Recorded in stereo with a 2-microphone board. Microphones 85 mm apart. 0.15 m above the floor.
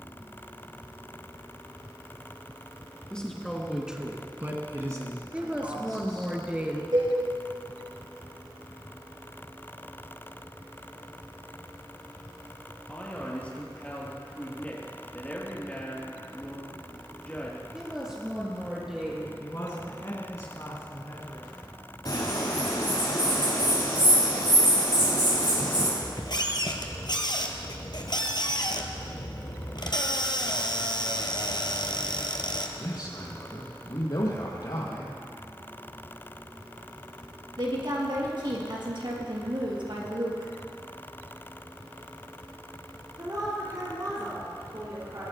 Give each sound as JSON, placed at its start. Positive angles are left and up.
{"t": 3.1, "sound": "a man speaking", "side_deg": 10, "distance_m": 2.5}
{"t": 5.3, "sound": "a woman speaking", "side_deg": -15, "distance_m": 2.0}
{"t": 6.9, "sound": "a cowbell", "side_deg": -70, "distance_m": 6.0}
{"t": 12.9, "sound": "a man speaking", "side_deg": 15, "distance_m": 3.5}
{"t": 17.7, "sound": "a woman speaking", "side_deg": -10, "distance_m": 4.0}
{"t": 19.4, "sound": "a man speaking", "side_deg": 40, "distance_m": 2.0}
{"t": 22.1, "sound": "a bird", "side_deg": 55, "distance_m": 5.5}
{"t": 26.0, "sound": "a squeak", "side_deg": 60, "distance_m": 1.3}
{"t": 32.8, "sound": "a man speaking", "side_deg": 55, "distance_m": 4.0}
{"t": 37.6, "sound": "a woman speaking", "side_deg": -65, "distance_m": 3.5}
{"t": 43.2, "sound": "a woman speaking", "side_deg": -45, "distance_m": 5.5}